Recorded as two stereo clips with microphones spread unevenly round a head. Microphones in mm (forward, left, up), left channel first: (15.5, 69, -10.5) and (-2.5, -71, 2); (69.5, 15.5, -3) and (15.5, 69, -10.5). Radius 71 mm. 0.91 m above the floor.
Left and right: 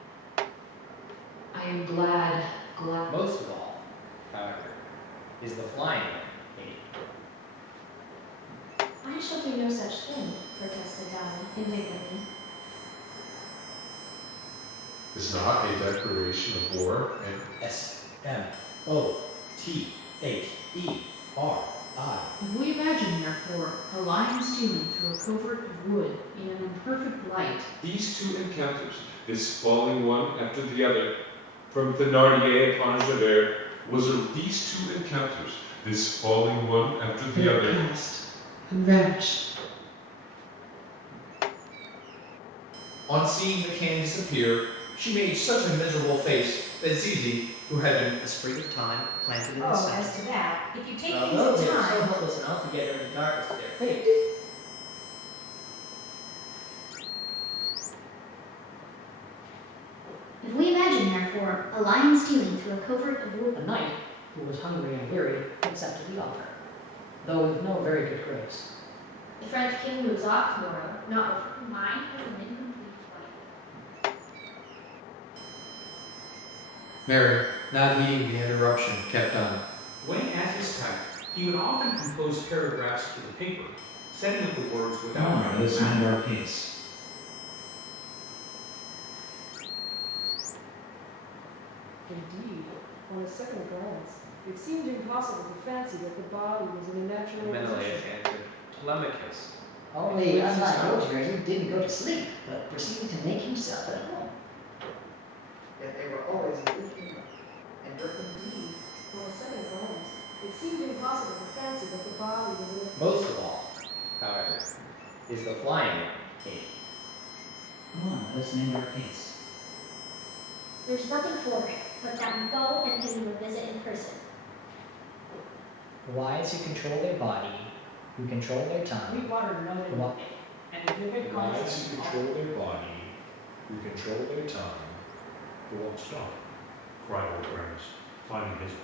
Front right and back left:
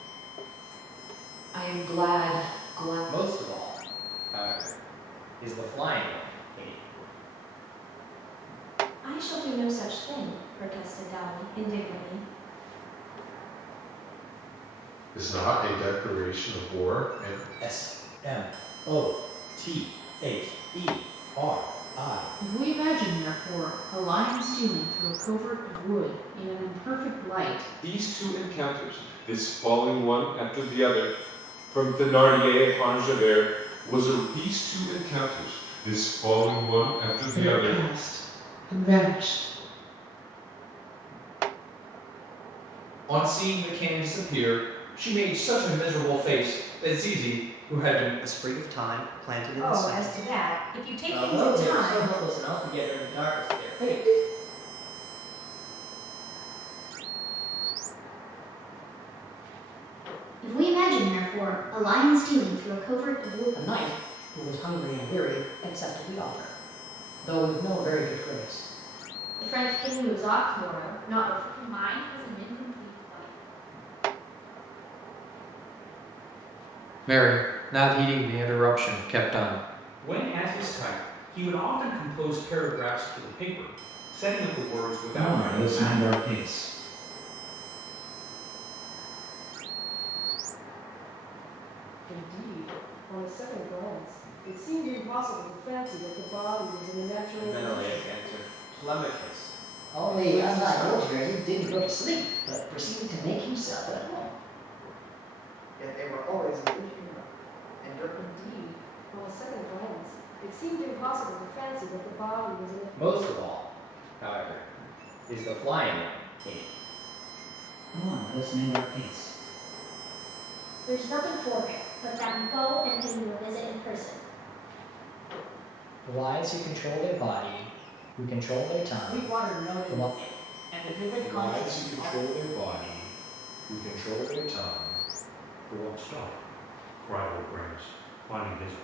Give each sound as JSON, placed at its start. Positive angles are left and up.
{"t": 1.5, "sound": "a woman speaking", "azimuth_deg": 80, "distance_m": 1.5}
{"t": 3.1, "sound": "a man speaking", "azimuth_deg": 125, "distance_m": 0.6}
{"t": 9.0, "sound": "a woman speaking", "azimuth_deg": 40, "distance_m": 1.7}
{"t": 15.2, "sound": "a man speaking", "azimuth_deg": -75, "distance_m": 0.7}
{"t": 17.6, "sound": "a man speaking", "azimuth_deg": 55, "distance_m": 1.6}
{"t": 22.4, "sound": "a woman speaking", "azimuth_deg": 105, "distance_m": 0.8}
{"t": 27.8, "sound": "a man speaking", "azimuth_deg": 25, "distance_m": 1.9}
{"t": 34.3, "sound": "a man speaking", "azimuth_deg": 145, "distance_m": 1.5}
{"t": 37.4, "sound": "a woman speaking", "azimuth_deg": -135, "distance_m": 0.9}
{"t": 43.1, "sound": "a man speaking", "azimuth_deg": 140, "distance_m": 1.2}
{"t": 48.2, "sound": "a man speaking", "azimuth_deg": 105, "distance_m": 0.5}
{"t": 49.6, "sound": "a woman speaking", "azimuth_deg": 45, "distance_m": 1.5}
{"t": 51.1, "sound": "a man speaking", "azimuth_deg": -165, "distance_m": 0.7}
{"t": 54.0, "sound": "a cowbell", "azimuth_deg": -140, "distance_m": 0.8}
{"t": 60.4, "sound": "a woman speaking", "azimuth_deg": 60, "distance_m": 1.7}
{"t": 63.5, "sound": "a man speaking", "azimuth_deg": 5, "distance_m": 0.9}
{"t": 69.4, "sound": "a woman speaking", "azimuth_deg": 60, "distance_m": 0.9}
{"t": 71.5, "sound": "a woman speaking", "azimuth_deg": 45, "distance_m": 1.7}
{"t": 77.1, "sound": "a man speaking", "azimuth_deg": 50, "distance_m": 0.6}
{"t": 80.0, "sound": "a man speaking", "azimuth_deg": -155, "distance_m": 1.2}
{"t": 85.1, "sound": "a man speaking", "azimuth_deg": 95, "distance_m": 0.7}
{"t": 92.1, "sound": "a woman speaking", "azimuth_deg": -105, "distance_m": 0.5}
{"t": 97.4, "sound": "a man speaking", "azimuth_deg": -100, "distance_m": 0.6}
{"t": 99.9, "sound": "a man speaking", "azimuth_deg": -160, "distance_m": 0.7}
{"t": 105.8, "sound": "a man speaking", "azimuth_deg": 35, "distance_m": 1.2}
{"t": 108.2, "sound": "a woman speaking", "azimuth_deg": 15, "distance_m": 0.6}
{"t": 113.0, "sound": "a man speaking", "azimuth_deg": -175, "distance_m": 0.6}
{"t": 117.9, "sound": "a man speaking", "azimuth_deg": 60, "distance_m": 1.1}
{"t": 120.9, "sound": "a woman speaking", "azimuth_deg": -140, "distance_m": 0.6}
{"t": 126.1, "sound": "a man speaking", "azimuth_deg": -20, "distance_m": 0.6}
{"t": 129.1, "sound": "a man speaking", "azimuth_deg": 55, "distance_m": 1.1}
{"t": 131.2, "sound": "a man speaking", "azimuth_deg": -135, "distance_m": 0.7}
{"t": 136.0, "sound": "a man speaking", "azimuth_deg": 10, "distance_m": 0.7}